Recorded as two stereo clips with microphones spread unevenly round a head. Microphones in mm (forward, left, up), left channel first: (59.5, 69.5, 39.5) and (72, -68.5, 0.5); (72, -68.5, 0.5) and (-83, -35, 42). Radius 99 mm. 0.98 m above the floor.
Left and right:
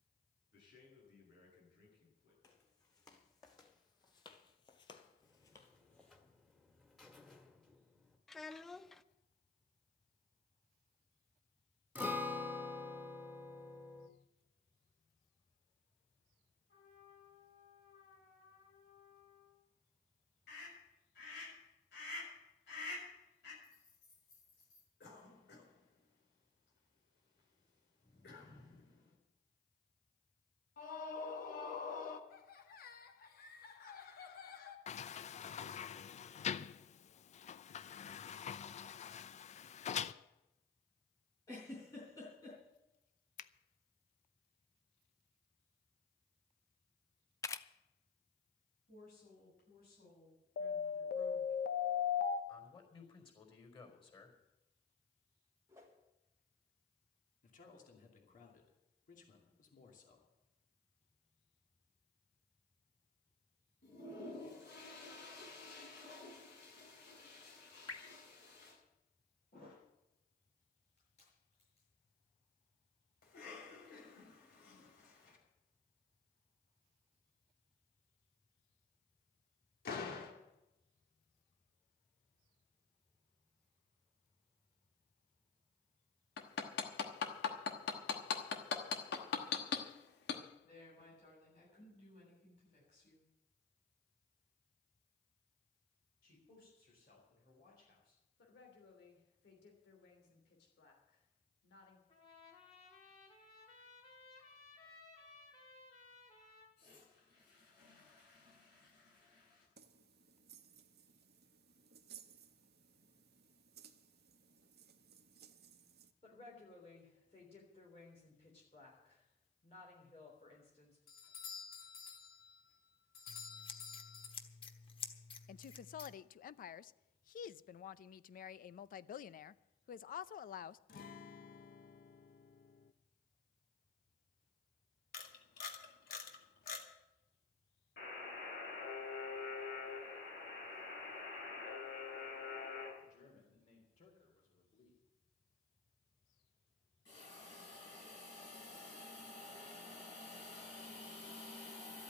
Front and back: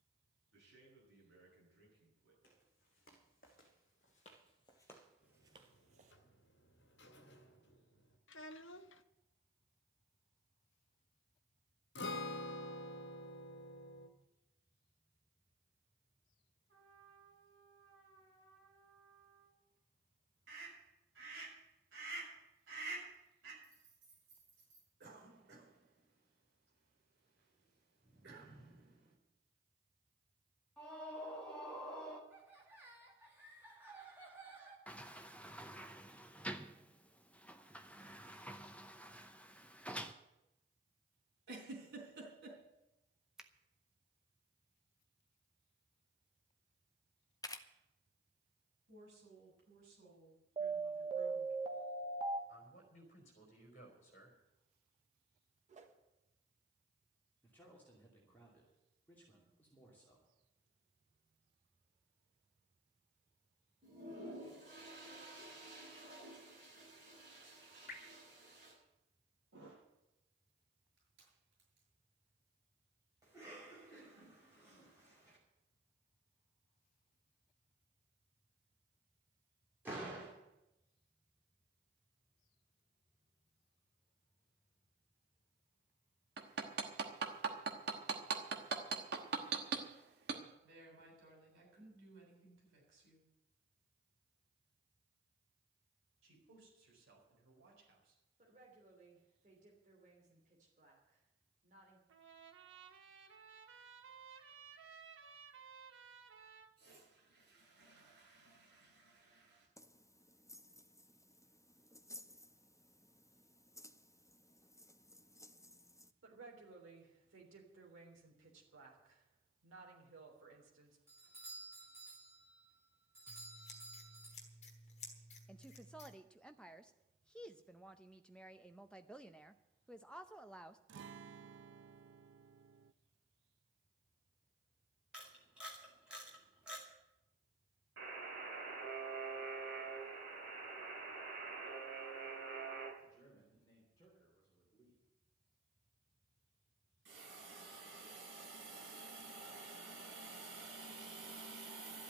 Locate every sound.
0.5 s a man speaking: 135° left, 9.5 m
2.4 s footsteps: 35° left, 4.5 m; by 6.1 s 170° left, 1.7 m
5.2 s a buzzer: 10° left, 1.9 m
8.3 s a child speaking: 10° left, 0.8 m
11.9 s a guitar: straight ahead, 1.7 m
16.7 s a trumpet: 135° left, 6.5 m
20.5 s a scream: 135° left, 7 m
23.6 s keys jangling: 145° left, 7.5 m
25.0 s a cough: 125° left, 5 m
30.8 s a scream: 70° left, 1.5 m
32.3 s laughter: 85° left, 2.5 m
34.9 s a sliding door: 55° left, 0.6 m
41.5 s a giggle: 170° left, 4 m
43.4 s a finger snap: 65° left, 0.6 m
47.4 s a camera shutter: 20° left, 0.8 m
48.9 s a woman speaking: 145° left, 6.5 m
50.6 s an alarm: 100° left, 1.3 m
52.5 s a man speaking: 40° left, 4.5 m
55.7 s a whoosh: 145° right, 1.6 m
57.4 s a man speaking: 65° left, 2.5 m
63.8 s a toilet flushing: 115° left, 8.5 m
67.9 s dripping: 35° left, 2.5 m
69.5 s a thud: 145° left, 7 m
71.0 s crushing: 155° left, 7.5 m
73.2 s a cough: 90° left, 6 m
79.8 s a door slam: 85° left, 2.5 m
86.4 s hammering: 125° left, 1.2 m
90.6 s a woman speaking: 155° left, 8.5 m
96.2 s a man speaking: 145° left, 5 m
98.4 s a woman speaking: 110° left, 3 m
102.1 s a trumpet: 165° left, 1.7 m
106.8 s a toilet flushing: 130° left, 10 m
109.8 s keys jangling: 85° right, 0.6 m
116.2 s a woman speaking: 160° left, 3.5 m
121.1 s a doorbell: 85° left, 3.5 m
123.3 s scissors: 50° left, 1.4 m
125.5 s a woman speaking: 65° left, 0.6 m
130.9 s a guitar: 140° left, 0.5 m
135.1 s a camera shutter: 80° left, 2 m
138.0 s a buzzer: 140° left, 4.5 m
143.0 s a man speaking: 60° left, 3.5 m
147.1 s a hiss: 165° left, 7 m